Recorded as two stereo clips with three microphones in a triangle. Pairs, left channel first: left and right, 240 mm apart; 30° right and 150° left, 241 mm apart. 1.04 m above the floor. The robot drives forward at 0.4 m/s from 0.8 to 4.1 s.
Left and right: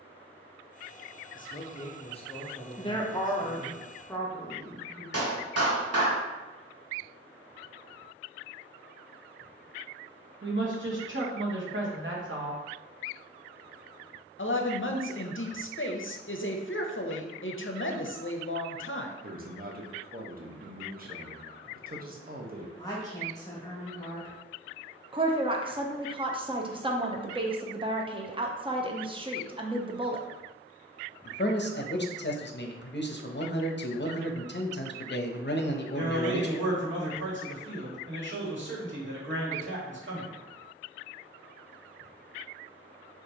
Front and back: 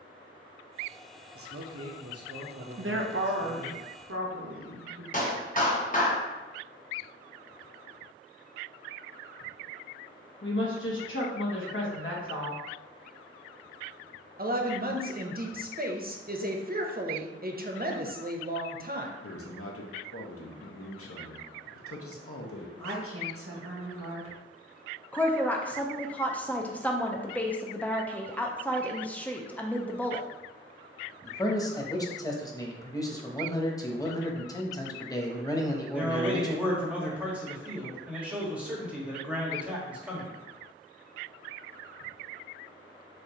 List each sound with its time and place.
1.4 s a man speaking: 140° left, 0.6 m; by 3.8 s 165° left, 1.5 m
2.8 s a woman speaking: 150° left, 0.6 m; by 5.0 s 165° left, 1.0 m
5.1 s a clap: 85° right, 1.1 m
10.4 s a woman speaking: 60° right, 1.2 m
14.4 s a woman speaking: 110° left, 0.6 m
19.2 s a man speaking: 40° right, 0.9 m
22.8 s a woman speaking: 165° left, 1.5 m
25.1 s a woman speaking: 105° right, 0.6 m
31.2 s a man speaking: 45° left, 0.7 m
35.9 s a man speaking: 125° right, 1.5 m